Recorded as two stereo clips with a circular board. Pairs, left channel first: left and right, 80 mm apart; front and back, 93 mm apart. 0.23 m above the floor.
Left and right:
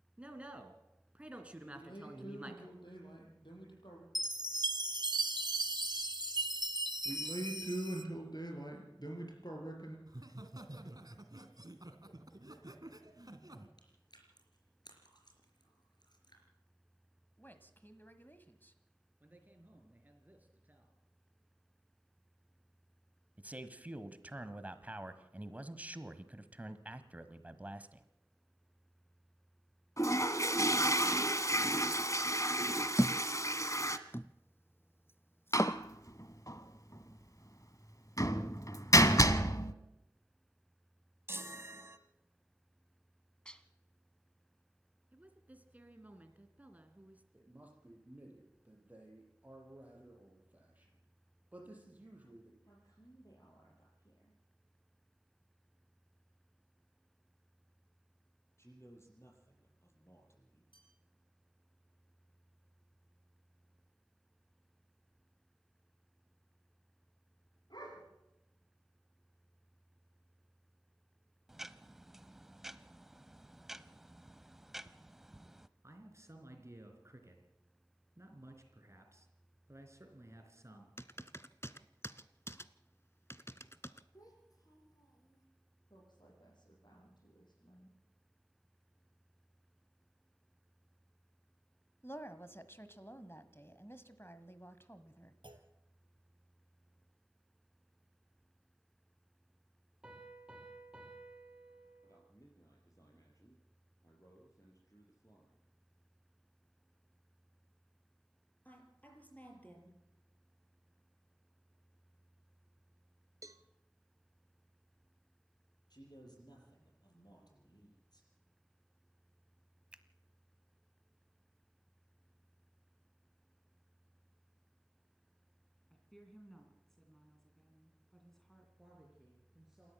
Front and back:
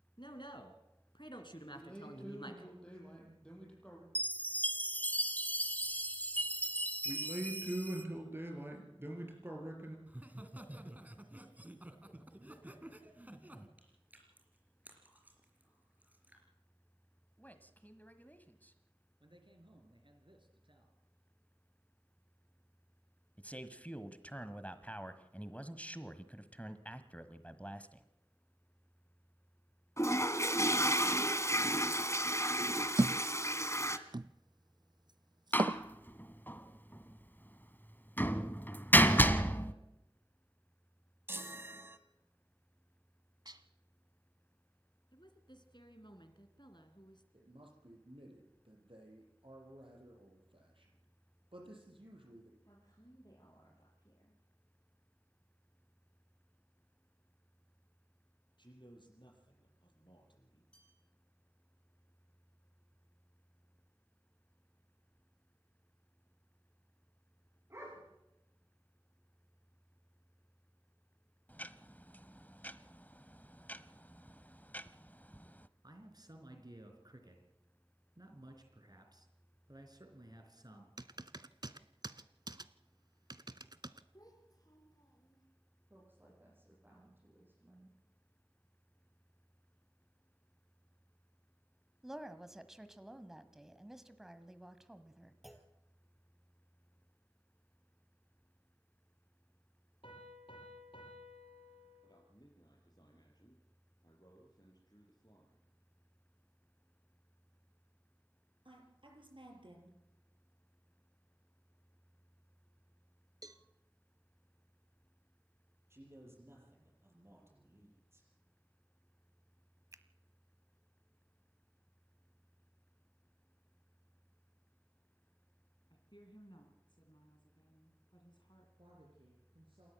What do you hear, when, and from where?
0.2 s a man speaking: 15° right, 2 m
1.7 s a man speaking: 80° left, 7 m
4.2 s a chime: 70° right, 1.1 m
7.0 s a man speaking: 115° left, 5 m
10.1 s laughter: 110° right, 2.5 m
13.8 s chewing: 110° left, 4 m
17.4 s a man speaking: 50° left, 1.2 m
19.2 s a man speaking: 160° right, 3.5 m
23.4 s a man speaking: 50° right, 1.3 m
30.0 s a toilet flushing: 50° left, 1.1 m
33.0 s a thud: 145° left, 0.5 m
35.5 s a door slam: 65° left, 1.1 m
41.3 s a chime: 130° right, 1.3 m
43.5 s dishes clattering: 165° left, 1.1 m
45.1 s a woman speaking: 20° right, 2.5 m
47.3 s a man speaking: 160° right, 6 m
52.6 s a woman speaking: 50° left, 5 m
58.6 s a man speaking: 35° left, 6 m
60.7 s a bell: 80° left, 6.5 m
67.7 s a dog barking: 120° left, 8 m
71.5 s ticking: 15° right, 0.6 m
75.8 s a man speaking: 140° right, 3.5 m
81.0 s typing on a keyboard: 145° left, 0.7 m
84.1 s a child speaking: 50° left, 6.5 m
85.9 s a woman speaking: 115° left, 7 m
92.0 s a woman speaking: 100° left, 1.3 m
95.4 s a clunk: 90° right, 2 m
100.0 s a piano: 10° right, 5 m
102.0 s a man speaking: 45° left, 4 m
108.7 s a woman speaking: 160° left, 5.5 m
113.4 s a cowbell: 135° right, 1.0 m
115.9 s a man speaking: 120° left, 7 m
119.9 s a finger snap: 160° right, 1.0 m
125.9 s a woman speaking: 5° left, 2.5 m
128.8 s a woman speaking: 175° right, 4.5 m